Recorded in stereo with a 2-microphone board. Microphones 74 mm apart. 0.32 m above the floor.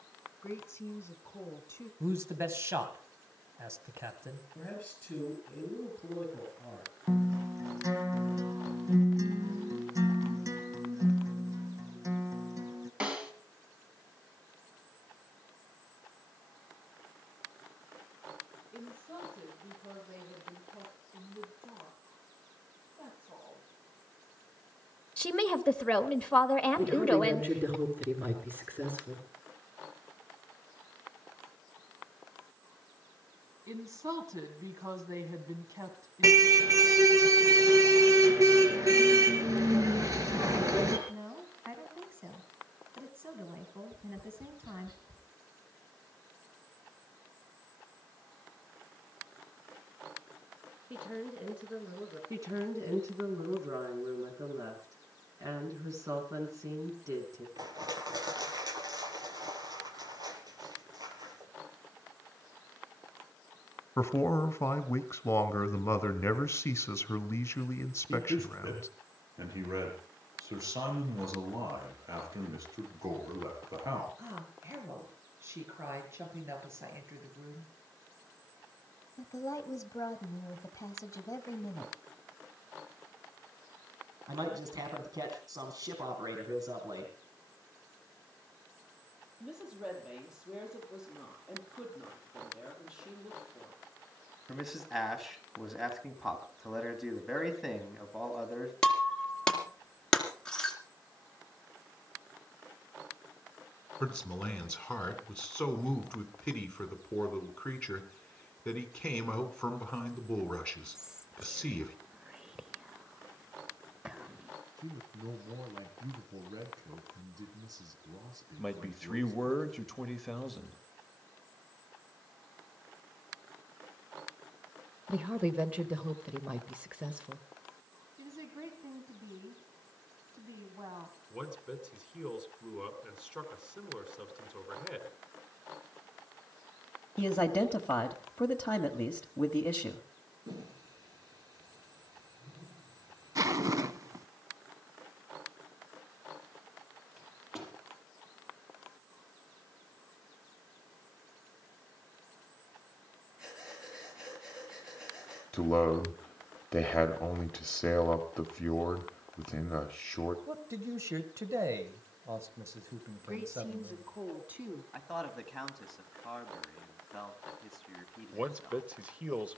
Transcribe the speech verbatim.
Great seams of coal, too. Who's the best shot? Asked the captain. Perhaps to a little political art. Insulted because they had been kept in the dark. That's all. She may have the throne and father and we Udo and... ventured to hope that he might be successful. Insulted because they had been kept in... No, I don't think so. But it's so delightful, and at the same time... He turned into the little he turned into the little drawing room at the left, and herself unseen did tip. For four or five weeks longer, the mother never ceases her leisurely inspection rounds. And he read, Sir Simon was alive after Mister Gore left the house. Ah, Harold, she cried, jumping up as I entered the room. But the light was broadening with the passage of every minute. I might just happen to catch some ship operator who's up late. Missus Redmayne swears it was not, and could not have been there when she looked for it. For Missus Ashe was asking Papa to let her do the very thing of all others. Prince Milan's heart was so moved with pity for the poor little creature that he came out from behind the bulrushes to see if he... She looked no more like beautiful Redcoat than did Missus Grosby. Might be three words or twenty thousand. They hardly ventured to hope that he might be successful. It is a great thing to be, to be well. Once Betsy's heels flew up and struck a similar substance overhead. He is identified, for the time at least, with the issue. To load, they had only to sail up the fjord within a short... What did you shoot today? Asked Missus Hoopington Great suddenly. Great scenes of coal, too. I thought of the Countess of Carbury and felt that history repeated Once itself. Betsy's heels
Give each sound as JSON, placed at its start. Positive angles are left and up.
{"t": 0.4, "sound": "a woman speaking", "side_deg": 30, "distance_m": 1.7}
{"t": 2.0, "sound": "a man speaking", "side_deg": -35, "distance_m": 2.0}
{"t": 4.5, "sound": "a man speaking", "side_deg": 15, "distance_m": 6.5}
{"t": 7.1, "sound": "a guitar", "side_deg": -50, "distance_m": 2.0}
{"t": 13.0, "sound": "a snare drum", "side_deg": -15, "distance_m": 2.5}
{"t": 18.7, "sound": "a woman speaking", "side_deg": -20, "distance_m": 8.5}
{"t": 25.2, "sound": "a woman speaking", "side_deg": 15, "distance_m": 0.9}
{"t": 26.8, "sound": "a woman speaking", "side_deg": -30, "distance_m": 5.0}
{"t": 33.7, "sound": "a woman speaking", "side_deg": -50, "distance_m": 3.0}
{"t": 36.2, "sound": "a car horn", "side_deg": -55, "distance_m": 3.0}
{"t": 41.1, "sound": "a woman speaking", "side_deg": -30, "distance_m": 3.0}
{"t": 43.9, "sound": "tapping", "side_deg": -80, "distance_m": 3.5}
{"t": 50.9, "sound": "a woman speaking", "side_deg": -15, "distance_m": 5.0}
{"t": 52.3, "sound": "a woman speaking", "side_deg": -55, "distance_m": 4.0}
{"t": 57.6, "sound": "crushing", "side_deg": -65, "distance_m": 1.7}
{"t": 64.0, "sound": "a man speaking", "side_deg": 40, "distance_m": 1.4}
{"t": 68.1, "sound": "a man speaking", "side_deg": -50, "distance_m": 6.5}
{"t": 74.2, "sound": "a woman speaking", "side_deg": -35, "distance_m": 7.0}
{"t": 79.2, "sound": "a woman speaking", "side_deg": 40, "distance_m": 1.3}
{"t": 84.3, "sound": "a man speaking", "side_deg": -65, "distance_m": 3.5}
{"t": 89.4, "sound": "a woman speaking", "side_deg": -10, "distance_m": 8.5}
{"t": 94.5, "sound": "a man speaking", "side_deg": -5, "distance_m": 2.5}
{"t": 98.8, "sound": "breaking glass", "side_deg": 10, "distance_m": 2.0}
{"t": 104.0, "sound": "a man speaking", "side_deg": 15, "distance_m": 3.0}
{"t": 111.0, "sound": "whispering", "side_deg": -10, "distance_m": 0.9}
{"t": 114.8, "sound": "a man speaking", "side_deg": -60, "distance_m": 3.0}
{"t": 118.6, "sound": "a man speaking", "side_deg": 0, "distance_m": 1.5}
{"t": 125.1, "sound": "a woman speaking", "side_deg": -20, "distance_m": 1.2}
{"t": 128.2, "sound": "a woman speaking", "side_deg": -45, "distance_m": 3.0}
{"t": 131.3, "sound": "a man speaking", "side_deg": -15, "distance_m": 3.0}
{"t": 137.2, "sound": "a man speaking", "side_deg": 25, "distance_m": 1.3}
{"t": 140.5, "sound": "a whoosh", "side_deg": -70, "distance_m": 4.5}
{"t": 143.3, "sound": "a zipper", "side_deg": -50, "distance_m": 0.6}
{"t": 147.2, "sound": "a microwave", "side_deg": -5, "distance_m": 6.5}
{"t": 153.4, "sound": "breathing", "side_deg": -10, "distance_m": 7.5}
{"t": 155.5, "sound": "a man speaking", "side_deg": 15, "distance_m": 1.1}
{"t": 160.5, "sound": "a man speaking", "side_deg": -45, "distance_m": 1.4}
{"t": 163.3, "sound": "a woman speaking", "side_deg": -25, "distance_m": 2.5}
{"t": 164.9, "sound": "a man speaking", "side_deg": 0, "distance_m": 2.0}
{"t": 168.3, "sound": "a man speaking", "side_deg": -20, "distance_m": 0.9}